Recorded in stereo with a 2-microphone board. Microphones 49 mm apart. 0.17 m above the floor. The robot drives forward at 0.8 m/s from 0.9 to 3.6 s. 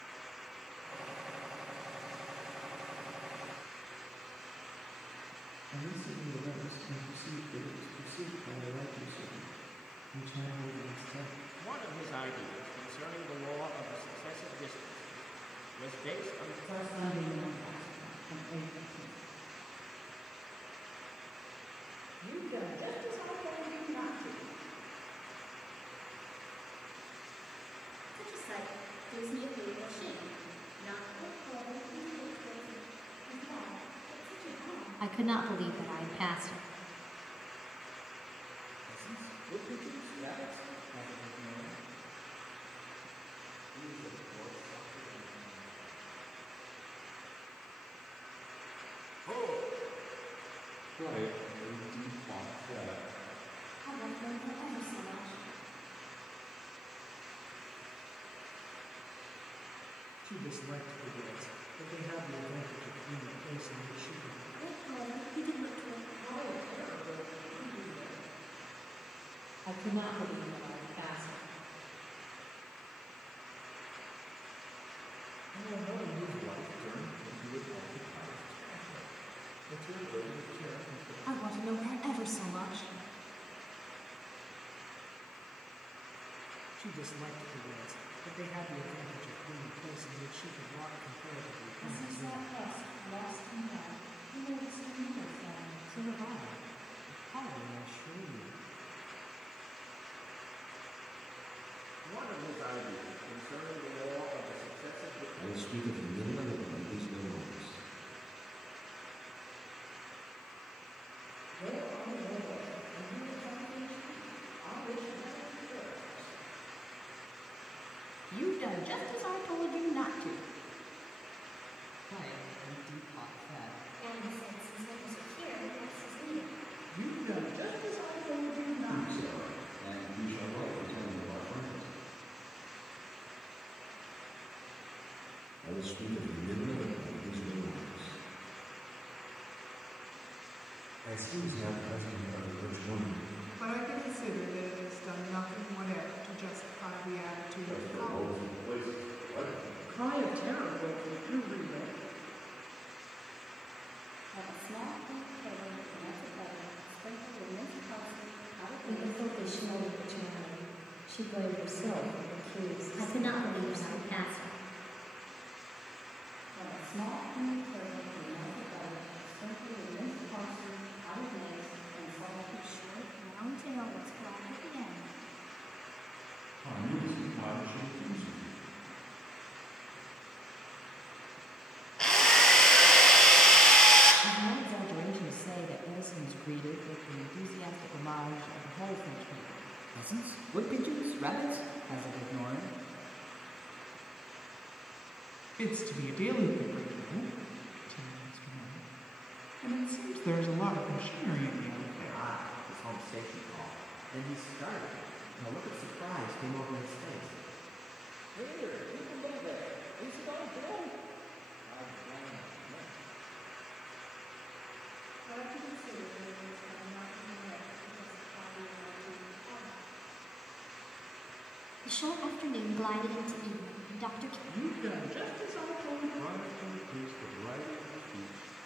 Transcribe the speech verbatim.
I recently arose and perceived that it was perceived by the right usurper, which I hold against him. One of his ideas concerning the law of the successive distances was based on the first Sunday morning from eight to six. You've done just as I told you not to. Such a sight gives me a little shame. Not what trouble is wrong, but such a harm. I could not believe that I had passed it. What pictures? Rabbits? Oh! Right, a deep font flat. I love them forever so much. She disliked the girls, but they had the advantage of being a place in which she could. What color? He didn't look like oh, terrible. I could not believe that I had passed it. I don't know his wife turned into a pocket house. What's your word of the chair? I want to know her ever so much. She disliked the girls, but they had the advantage of being a place in which she could walk comparatively easily. Since that bus lost and found, you know it's a needle sound. So have I. How will I show you? One of his ideas concerning the law of the successive distances. I will speak of the middle of the these numbers. Well, on the way, and you will find I'll wish you first. You've done just as I told you not to. Quiet and deep hot fat. And he said since I was here, that's his name. You've done just as I told you not to. And we shall all return to our friends. I will speak of the middle of these numbers. As he was now present of the rich woman. But I can consider that it has done nothing whatever to justify the attitude of the college. Cry of terror went through reread. Have a small pink kettle with nuts of butter, sprinkled with minced parsley, powdered in the filthy shoulder of charity. She blamed herself for the curious. I could not believe that I had passed it. Have a small pink kettle with nuts of butter, sprinkled with minced parsley, powdered eggs, and salted short, round tail that's flat at the end. How amusing, why did she refuse you? It's no exaggeration to say that Wilson was greeted with an enthusiastic homage of the whole French people. Peasants, wood pigeons, rabbits, Hazard ignored. It's to be a daily paper, isn't it? And it seems there's a lot of machinery in the other there. Ah, his home station call. Then he started. And a look of surprise came over his face. Here, people go there. Is it all good? But I can consider that it is not in there because the body of my team. The short afternoon glided into evening, and Doctor King. You've done just as I told you. Try to increase the variety of the feet.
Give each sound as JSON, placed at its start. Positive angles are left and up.
{"t": 5.7, "sound": "a man speaking", "side_deg": -40, "distance_m": 3.0}
{"t": 11.6, "sound": "a man speaking", "side_deg": 20, "distance_m": 1.0}
{"t": 16.6, "sound": "a woman speaking", "side_deg": 0, "distance_m": 3.0}
{"t": 22.2, "sound": "a woman speaking", "side_deg": -65, "distance_m": 3.5}
{"t": 28.1, "sound": "a woman speaking", "side_deg": -10, "distance_m": 3.0}
{"t": 31.1, "sound": "a woman speaking", "side_deg": 0, "distance_m": 5.0}
{"t": 35.0, "sound": "a woman speaking", "side_deg": -15, "distance_m": 1.1}
{"t": 38.9, "sound": "a man speaking", "side_deg": -55, "distance_m": 3.0}
{"t": 43.7, "sound": "a man speaking", "side_deg": -20, "distance_m": 5.5}
{"t": 49.3, "sound": "a man speaking", "side_deg": 15, "distance_m": 1.1}
{"t": 51.0, "sound": "a man speaking", "side_deg": 0, "distance_m": 3.0}
{"t": 53.9, "sound": "a woman speaking", "side_deg": 15, "distance_m": 5.5}
{"t": 60.2, "sound": "a man speaking", "side_deg": -20, "distance_m": 1.9}
{"t": 64.5, "sound": "a woman speaking", "side_deg": 40, "distance_m": 2.0}
{"t": 66.1, "sound": "a woman speaking", "side_deg": -50, "distance_m": 4.0}
{"t": 69.7, "sound": "a woman speaking", "side_deg": -55, "distance_m": 3.5}
{"t": 75.5, "sound": "a man speaking", "side_deg": -20, "distance_m": 2.5}
{"t": 81.2, "sound": "a woman speaking", "side_deg": 5, "distance_m": 1.4}
{"t": 86.8, "sound": "a man speaking", "side_deg": -15, "distance_m": 1.1}
{"t": 91.8, "sound": "a woman speaking", "side_deg": 35, "distance_m": 3.5}
{"t": 95.9, "sound": "a woman speaking", "side_deg": -15, "distance_m": 1.3}
{"t": 102.0, "sound": "a man speaking", "side_deg": -45, "distance_m": 1.4}
{"t": 105.4, "sound": "a man speaking", "side_deg": -10, "distance_m": 1.7}
{"t": 111.5, "sound": "a man speaking", "side_deg": 20, "distance_m": 5.5}
{"t": 118.3, "sound": "a woman speaking", "side_deg": 30, "distance_m": 1.3}
{"t": 122.1, "sound": "a man speaking", "side_deg": 15, "distance_m": 1.7}
{"t": 124.0, "sound": "a woman speaking", "side_deg": 5, "distance_m": 4.0}
{"t": 126.9, "sound": "a woman speaking", "side_deg": -60, "distance_m": 3.0}
{"t": 128.9, "sound": "a man speaking", "side_deg": 30, "distance_m": 5.0}
{"t": 135.6, "sound": "a man speaking", "side_deg": -5, "distance_m": 3.0}
{"t": 141.0, "sound": "a man speaking", "side_deg": -50, "distance_m": 4.5}
{"t": 143.6, "sound": "a woman speaking", "side_deg": 5, "distance_m": 1.9}
{"t": 147.7, "sound": "a man speaking", "side_deg": -20, "distance_m": 5.5}
{"t": 149.8, "sound": "a woman speaking", "side_deg": -30, "distance_m": 2.5}
{"t": 154.3, "sound": "a woman speaking", "side_deg": -35, "distance_m": 3.0}
{"t": 158.9, "sound": "a woman speaking", "side_deg": -5, "distance_m": 4.0}
{"t": 163.0, "sound": "a woman speaking", "side_deg": 30, "distance_m": 2.5}
{"t": 166.6, "sound": "a woman speaking", "side_deg": -25, "distance_m": 4.5}
{"t": 172.5, "sound": "a woman speaking", "side_deg": -15, "distance_m": 1.3}
{"t": 176.6, "sound": "a man speaking", "side_deg": -30, "distance_m": 5.0}
{"t": 182.0, "sound": "a drill", "side_deg": 15, "distance_m": 1.5}
{"t": 184.2, "sound": "a woman speaking", "side_deg": 25, "distance_m": 1.2}
{"t": 189.9, "sound": "a man speaking", "side_deg": -35, "distance_m": 1.3}
{"t": 195.6, "sound": "a woman speaking", "side_deg": 25, "distance_m": 1.3}
{"t": 202.1, "sound": "a man speaking", "side_deg": -15, "distance_m": 1.8}
{"t": 208.3, "sound": "a man speaking", "side_deg": -45, "distance_m": 4.0}
{"t": 215.2, "sound": "a woman speaking", "side_deg": 0, "distance_m": 4.0}
{"t": 221.8, "sound": "a woman speaking", "side_deg": 20, "distance_m": 1.2}
{"t": 224.5, "sound": "a woman speaking", "side_deg": -20, "distance_m": 1.6}
{"t": 226.2, "sound": "a man speaking", "side_deg": -25, "distance_m": 1.1}